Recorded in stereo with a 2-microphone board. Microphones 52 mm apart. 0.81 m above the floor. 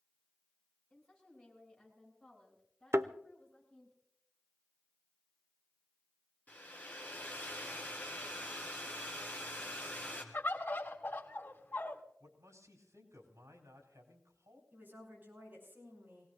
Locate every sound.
0.9 s a woman speaking: 15° left (ahead or behind), 8 m
2.9 s a thud: 65° right (ahead or behind), 0.7 m
6.5 s a hair dryer: 30° left (ahead or behind), 3.5 m
10.3 s a bird: 45° left (ahead or behind), 2.0 m
12.2 s a man speaking: 80° right, 4.5 m
14.7 s a woman speaking: 35° right (ahead or behind), 9 m